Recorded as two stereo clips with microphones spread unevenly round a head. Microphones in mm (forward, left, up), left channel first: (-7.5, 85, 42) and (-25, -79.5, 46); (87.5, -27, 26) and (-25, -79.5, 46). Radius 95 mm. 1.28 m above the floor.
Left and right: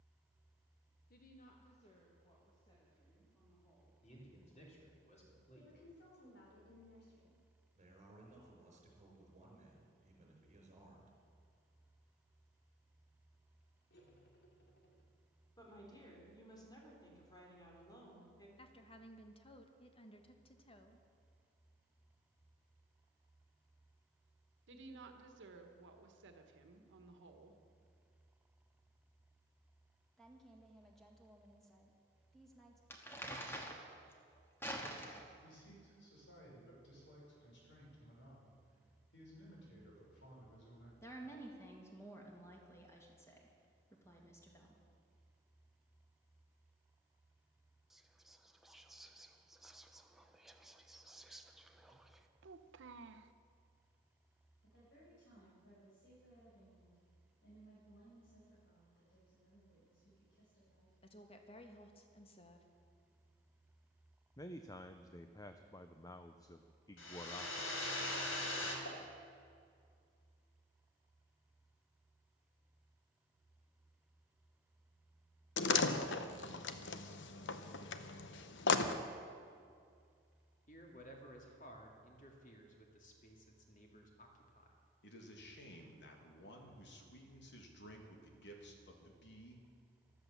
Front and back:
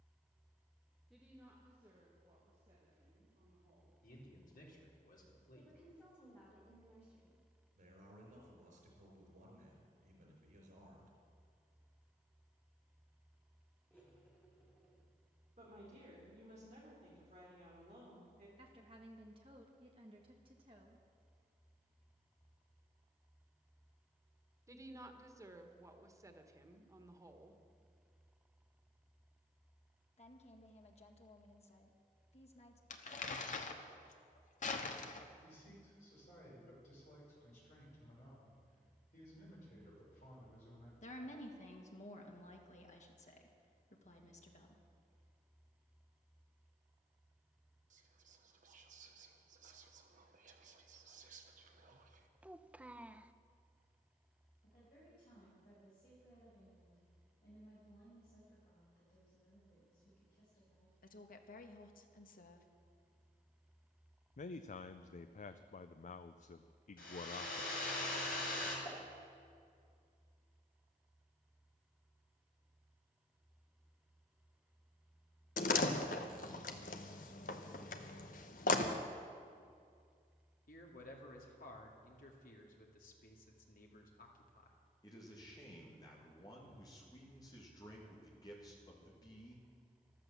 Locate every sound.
1.1 s a woman speaking: 115° left, 1.2 m; by 3.9 s 160° left, 3.5 m
4.0 s a man speaking: 30° left, 4 m
5.5 s a woman speaking: 105° left, 4.5 m
7.8 s a man speaking: 145° right, 5 m
13.9 s cutlery clinking: 110° left, 2.5 m
15.6 s a woman speaking: 155° left, 3.5 m
18.6 s a woman speaking: 145° left, 1.3 m
24.7 s a woman speaking: 90° right, 1.5 m
30.2 s a woman speaking: 5° right, 1.9 m
32.9 s crumpling: 5° left, 1.1 m
35.4 s a man speaking: 65° left, 6 m
41.0 s a woman speaking: 10° left, 2.5 m
47.9 s whispering: 175° left, 1.3 m
52.4 s a child speaking: 75° right, 0.8 m
54.6 s a woman speaking: 65° left, 6 m
61.0 s a woman speaking: 25° left, 1.2 m
64.4 s a man speaking: 15° left, 0.5 m
67.0 s a hair dryer: 65° left, 2.5 m
68.8 s a pop: 90° left, 3 m
75.6 s a door slam: 60° left, 0.7 m
80.7 s a man speaking: 35° left, 2 m
85.0 s a man speaking: 90° left, 2 m